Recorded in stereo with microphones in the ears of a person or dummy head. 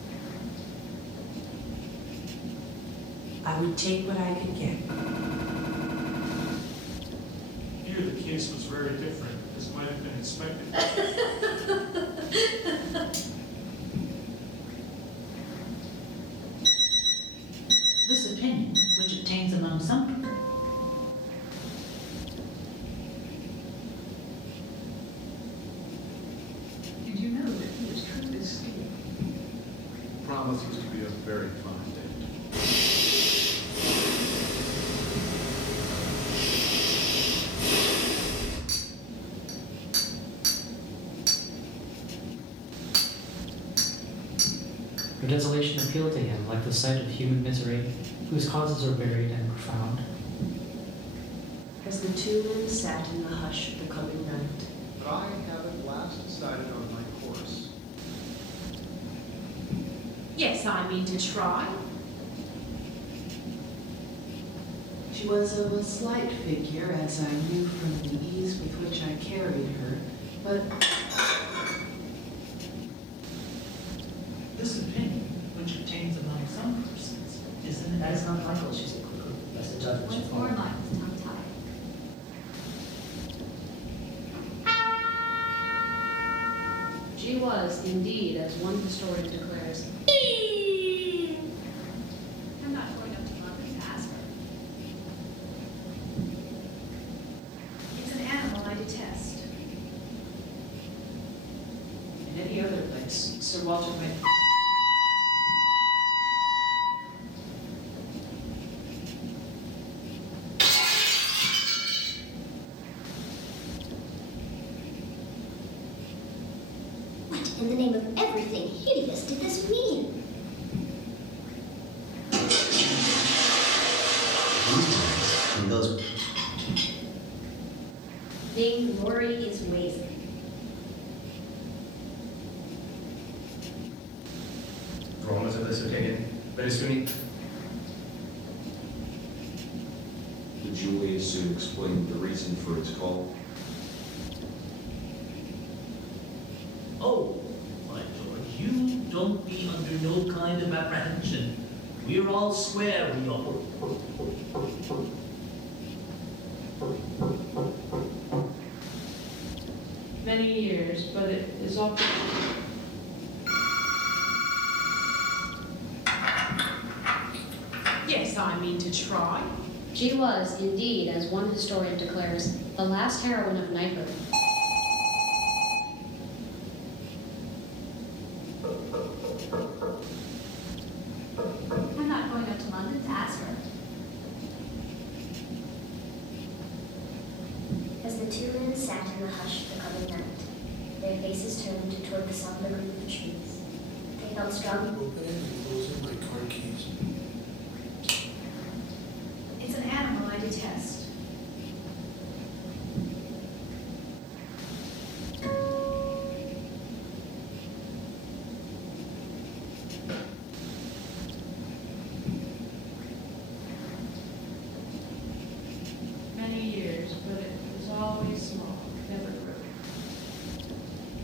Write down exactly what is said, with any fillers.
I would take what I could get. Here the case was very different, as might have been expected. This opinion, which obtains among some people, did you know that he was truly skilled? Promises to be a very fine day. Her desolation appealed to him like the sight of human misery, whose causes are varied and profound. As the two men sat in the hush of the coming night. But I have at last decided on my course. Yes, I mean to try. She was of a slight figure, as I knew from the ease with which I carried her, but this opinion, which obtains among some persons, isn't that is not Michael, she said quickly. That's the judge. What's more Michael's tongue tied? She was, indeed, as one historian declares, I'm not going up to London to ask her. It's an animal I detest. In any other place, Sir Walter might... In the name of everything hideous did this mean? In those... Vainglory is wasted. Wrongness of this opinion, but it's me. Did Julius soon explain the reason for its call? Oh, my lord, you don't be under no kind of apprehension. We're all square, we are. Many years, but it is often... Yes, I mean to try. She was, indeed, as one historian declares, the last heroine of knighthood. I'm not going up to London to ask her. As the two men sat in the hush of the coming night, their faces turned toward the somber group of trees. They felt strong. Opening and closing my car keys. It's an animal I detest. Many years, but it was always small, never grew.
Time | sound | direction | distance
3.4 | a woman speaking | 30° right (ahead or behind) | 1.0 m
4.9 | a gunshot | 65° left (ahead or behind) | 1.3 m
7.8 | a man speaking | 20° left (ahead or behind) | 1.6 m
10.7 | a giggle | 30° right (ahead or behind) | 0.9 m
13.1 | cutlery clinking | 20° left (ahead or behind) | 0.9 m
16.6 | an alarm clock | 25° left (ahead or behind) | 1.4 m
18.1 | a woman speaking | 60° left (ahead or behind) | 0.5 m
20.2 | a guitar | 10° right (ahead or behind) | 1.2 m
27.1 | a woman speaking | 25° left (ahead or behind) | 1.5 m
30.1 | a man speaking | 55° left (ahead or behind) | 0.8 m
32.5 | breathing | 35° left (ahead or behind) | 1.0 m
38.7 | a clink | 65° right (ahead or behind) | 0.7 m
45.2 | a man speaking | centre (ahead or behind) | 0.6 m
51.9 | a woman speaking | 5° right (ahead or behind) | 0.7 m
55.0 | a man speaking | 35° right (ahead or behind) | 0.5 m
60.4 | a woman speaking | 35° right (ahead or behind) | 0.6 m
65.1 | a woman speaking | 10° left (ahead or behind) | 1.0 m
70.7 | dishes clattering | 55° left (ahead or behind) | 0.8 m
74.5 | a woman speaking | 50° left (ahead or behind) | 1.2 m
78.0 | a man speaking | 55° left (ahead or behind) | 0.7 m
80.0 | a woman speaking | 60° left (ahead or behind) | 1.0 m
84.3 | a trumpet | 10° right (ahead or behind) | 1.0 m
87.2 | a woman speaking | 40° right (ahead or behind) | 0.8 m
90.1 | singing | 35° right (ahead or behind) | 0.6 m
92.6 | a woman speaking | 40° left (ahead or behind) | 0.7 m
98.0 | a woman speaking | 55° right (ahead or behind) | 0.9 m
102.3 | a woman speaking | 35° left (ahead or behind) | 1.1 m
104.2 | a trumpet | 55° left (ahead or behind) | 0.8 m
110.6 | breaking glass | 40° right (ahead or behind) | 1.1 m
117.3 | a woman speaking | 70° left (ahead or behind) | 0.7 m
122.3 | a toilet flushing | 35° right (ahead or behind) | 0.6 m
124.6 | a man speaking | 40° right (ahead or behind) | 0.9 m
126.0 | dishes clattering | 25° right (ahead or behind) | 0.6 m
128.5 | a woman speaking | 45° left (ahead or behind) | 0.9 m
135.2 | a man speaking | 60° left (ahead or behind) | 1.2 m
137.1 | a dropped coin | 5° left (ahead or behind) | 0.7 m
140.6 | a man speaking | 20° right (ahead or behind) | 1.1 m
147.0 | a man speaking | 5° left (ahead or behind) | 1.6 m
153.4 | knocking | centre (ahead or behind) | 1.2 m
160.2 | a woman speaking | 35° left (ahead or behind) | 1.3 m
162.0 | a zipper | 15° right (ahead or behind) | 0.9 m
163.5 | a phone ringing | 40° left (ahead or behind) | 0.5 m
166.1 | keys jangling | 65° left (ahead or behind) | 0.6 m
168.1 | a woman speaking | 45° left (ahead or behind) | 0.6 m
169.9 | a woman speaking | 25° left (ahead or behind) | 0.7 m
174.3 | an alarm | 25° right (ahead or behind) | 0.9 m
178.6 | knocking | 75° right (ahead or behind) | 1.0 m
182.0 | a woman speaking | 10° left (ahead or behind) | 1.7 m
188.0 | a woman speaking | 15° left (ahead or behind) | 1.5 m
195.0 | keys jangling | 65° right (ahead or behind) | 0.6 m
199.6 | a woman speaking | 60° left (ahead or behind) | 1.2 m
205.4 | a guitar | 60° left (ahead or behind) | 1.3 m
210.1 | a snare drum | 45° left (ahead or behind) | 1.7 m
216.3 | a woman speaking | 50° right (ahead or behind) | 1.0 m